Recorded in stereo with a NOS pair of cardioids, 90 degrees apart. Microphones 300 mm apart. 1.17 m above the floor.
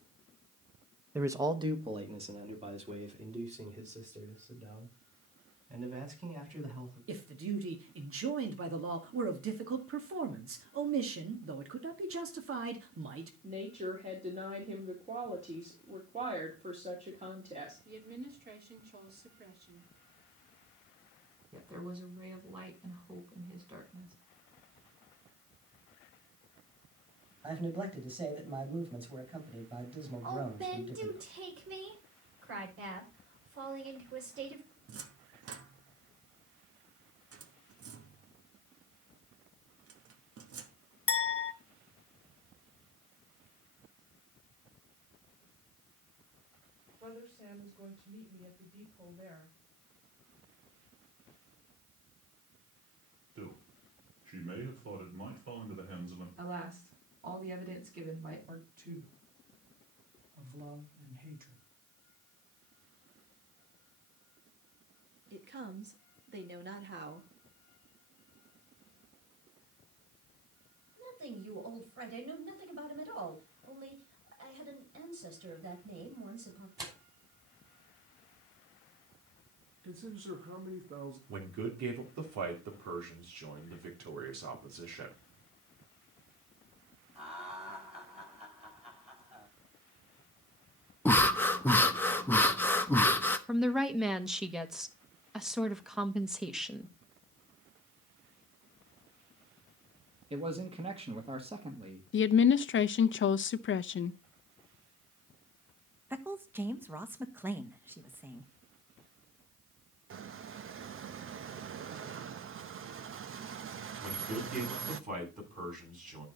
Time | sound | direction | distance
1.1 | a man speaking | 5° right | 1.0 m
7.1 | a man speaking | 50° right | 2 m
13.4 | a woman speaking | 25° right | 3 m
17.9 | a woman speaking | 35° right | 4 m
21.5 | a woman speaking | 15° right | 6.5 m
27.4 | a man speaking | 20° right | 7 m
30.2 | a woman speaking | 50° right | 5 m
34.9 | a cupboard door | 55° right | 1.3 m
41.1 | a clink | 50° left | 1.2 m
47.0 | a woman speaking | 20° right | 5.5 m
53.4 | a man speaking | 55° right | 4.5 m
56.4 | a woman speaking | 35° right | 8 m
58.5 | a man speaking | 30° right | 6 m
65.3 | a woman speaking | 40° right | 2 m
71.0 | a woman speaking | 50° right | 7 m
76.8 | tearing paper | 15° right | 5 m
79.8 | a man speaking | 45° right | 2 m
81.3 | a man speaking | 70° right | 3 m
87.2 | laughter | 20° right | 7 m
91.0 | breathing | 5° left | 1.0 m
93.5 | a woman speaking | straight ahead | 1.3 m
100.3 | a man speaking | 20° right | 1.8 m
102.1 | a woman speaking | 45° left | 0.7 m
106.1 | a woman speaking | 10° right | 1.4 m
110.1 | a squeak | 45° right | 0.9 m
114.0 | a man speaking | 30° right | 8.5 m